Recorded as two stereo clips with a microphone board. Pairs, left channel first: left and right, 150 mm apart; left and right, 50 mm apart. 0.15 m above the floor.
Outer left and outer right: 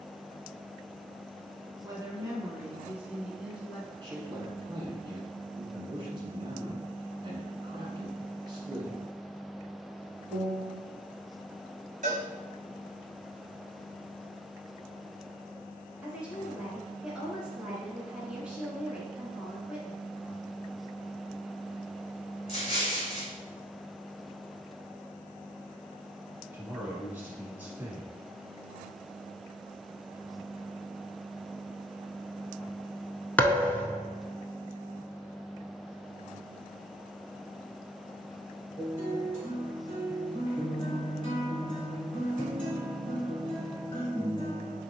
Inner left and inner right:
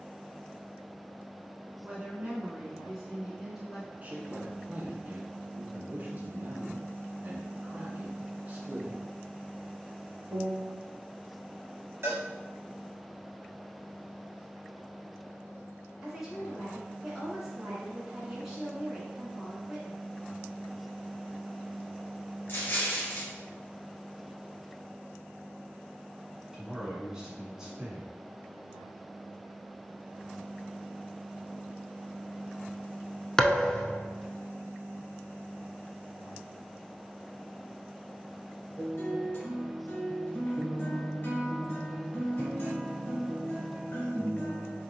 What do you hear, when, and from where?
1.8 s a woman speaking: 30° right (ahead or behind), 1.3 m; by 3.9 s centre (ahead or behind), 2.5 m
4.0 s a man speaking: 35° right (ahead or behind), 1.3 m
10.3 s a piano: 25° right (ahead or behind), 1.2 m
12.0 s a cowbell: 60° right (ahead or behind), 1.6 m
16.0 s a woman speaking: 5° right (ahead or behind), 1.7 m
22.5 s an explosion: 40° left (ahead or behind), 1.7 m
26.5 s a man speaking: 15° right (ahead or behind), 1.4 m
33.4 s a thud: 10° left (ahead or behind), 0.6 m
38.8 s a guitar: 35° left (ahead or behind), 2 m